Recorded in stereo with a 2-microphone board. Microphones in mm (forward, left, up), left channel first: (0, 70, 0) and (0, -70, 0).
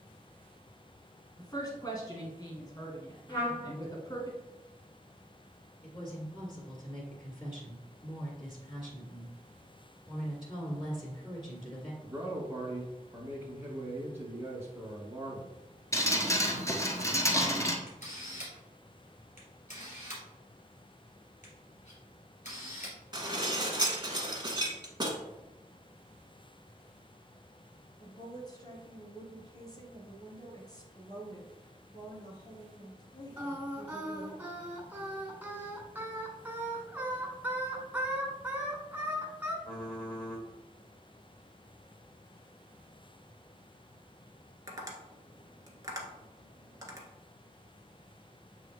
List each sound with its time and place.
1.4 s a woman speaking: 25° left (ahead or behind), 1.3 m
3.3 s a trumpet: 30° left (ahead or behind), 3 m
5.8 s a woman speaking: 30° left (ahead or behind), 1.8 m
12.0 s a man speaking: 15° right (ahead or behind), 1.8 m
15.9 s dripping: 20° left (ahead or behind), 1.0 m
17.9 s a camera shutter: 55° left (ahead or behind), 2.5 m
23.1 s dishes clattering: 30° right (ahead or behind), 1.2 m
28.0 s a woman speaking: 25° left (ahead or behind), 2 m
33.4 s singing: 10° right (ahead or behind), 1.3 m
39.6 s typing on a keyboard: 10° left (ahead or behind), 3 m
44.7 s tapping: 25° right (ahead or behind), 1.3 m